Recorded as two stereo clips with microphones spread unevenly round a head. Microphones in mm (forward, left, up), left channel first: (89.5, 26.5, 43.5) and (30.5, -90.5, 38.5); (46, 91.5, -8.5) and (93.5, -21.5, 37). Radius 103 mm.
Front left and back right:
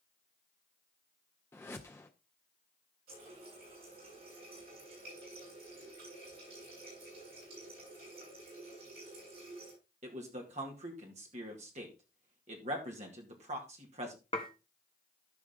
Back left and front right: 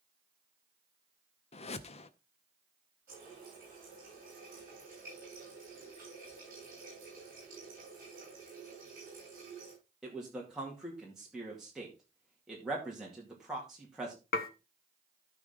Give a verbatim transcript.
It was the Kongkruken Spear of State. It represented the proxy president.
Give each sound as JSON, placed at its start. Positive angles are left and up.
{"t": 1.5, "sound": "a whoosh", "azimuth_deg": 110, "distance_m": 0.5}
{"t": 3.1, "sound": "a running tap", "azimuth_deg": -140, "distance_m": 7.5}
{"t": 10.0, "sound": "a man speaking", "azimuth_deg": -160, "distance_m": 2.0}
{"t": 14.3, "sound": "dishes clattering", "azimuth_deg": 130, "distance_m": 0.8}